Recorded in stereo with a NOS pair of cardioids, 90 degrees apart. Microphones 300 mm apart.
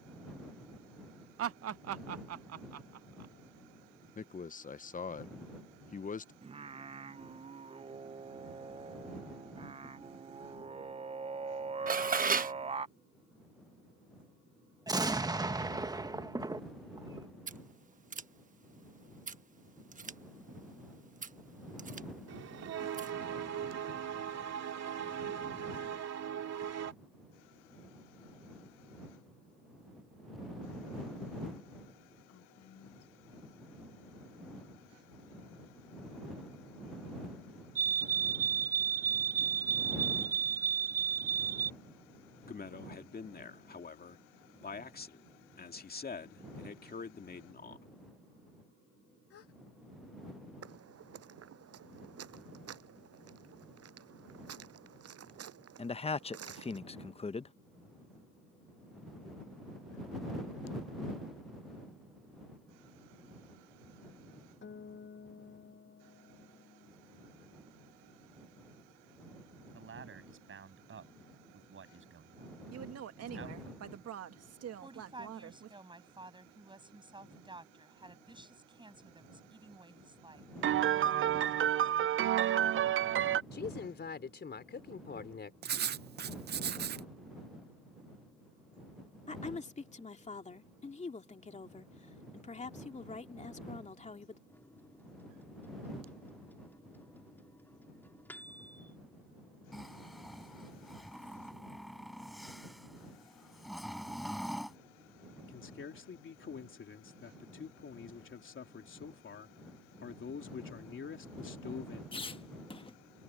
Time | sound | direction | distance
1.4 | laughter | 55° right | ?
4.2 | a man speaking | 30° left | ?
6.4 | singing | 20° right | ?
11.9 | dishes clattering | 30° right | ?
14.9 | an explosion | 15° right | ?
17.5 | scissors | 30° right | ?
22.3 | a bell | 65° right | ?
32.3 | a woman speaking | 60° left | ?
37.8 | a fire alarm | 60° right | ?
42.5 | a man speaking | 35° left | ?
49.3 | a gasp | 55° left | ?
50.6 | footsteps | 60° right | ?
55.8 | a man speaking | 20° left | ?
64.6 | a guitar | 40° left | ?
69.7 | a man speaking | 45° right | ?
72.7 | a woman speaking | 60° right | ?
74.8 | a woman speaking | 15° right | ?
80.6 | a piano | 50° right | ?
83.5 | a woman speaking | 35° left | ?
85.6 | writing | 40° right | ?
89.3 | a woman speaking | 25° left | ?
94.5 | a microwave | 5° left | ?
99.7 | snoring | straight ahead | ?
105.5 | a man speaking | 45° left | ?
112.1 | a squeak | 20° left | ?